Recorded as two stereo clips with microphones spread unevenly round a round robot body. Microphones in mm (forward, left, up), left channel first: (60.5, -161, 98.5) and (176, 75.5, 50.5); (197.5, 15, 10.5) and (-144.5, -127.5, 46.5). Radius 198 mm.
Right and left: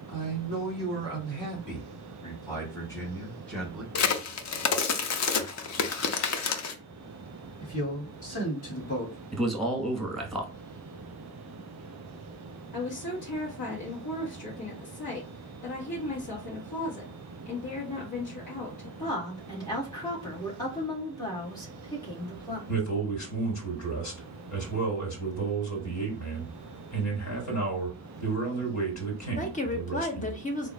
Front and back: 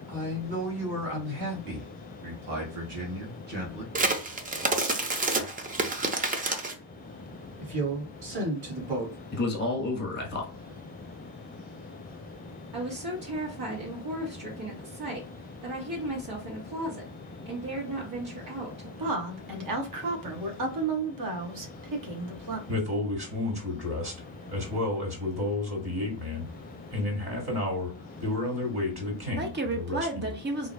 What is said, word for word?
I know you are unhappy, replied Virginia gently. If you'll send to the boat. It was all over, I thought. I was so terrified and horror-stricken at the sight that I hid myself in a closet and dared not venture out. Bob and Alf Cropper were up among the boughs, picking the plum. Mytholo's wounds were dressed, as well as were those of the ape-man, and in half an hour they were on their way to the camp. Mikey replied that he was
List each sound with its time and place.
0.1 s a man speaking: 170° left, 2.5 m; by 3.9 s 130° left, 0.9 m
4.0 s a crack: 85° right, 0.6 m
7.6 s a man speaking: straight behind, 2 m
9.3 s a man speaking: 15° right, 1.4 m
12.7 s a woman speaking: 125° right, 1.1 m
19.0 s a woman speaking: 165° left, 0.9 m
22.7 s a man speaking: 100° right, 1.7 m
29.4 s a woman speaking: 150° right, 0.7 m